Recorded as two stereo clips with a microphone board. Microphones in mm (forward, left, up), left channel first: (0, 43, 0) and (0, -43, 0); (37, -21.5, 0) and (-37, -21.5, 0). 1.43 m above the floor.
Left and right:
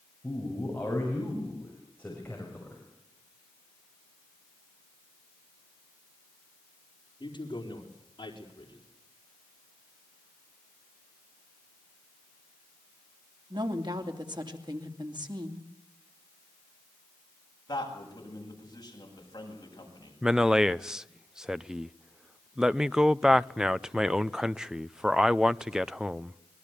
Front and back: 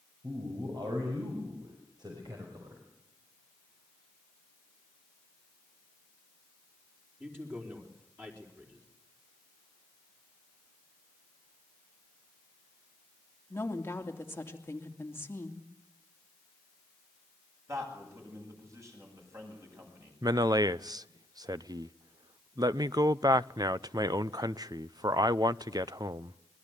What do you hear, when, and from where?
0.2 s a man speaking: 170° left, 7.5 m; by 2.8 s 160° left, 6 m
7.2 s a man speaking: 120° left, 4.5 m
13.5 s a woman speaking: 55° right, 3 m
17.7 s a man speaking: 135° left, 9 m
20.2 s a man speaking: 170° right, 0.6 m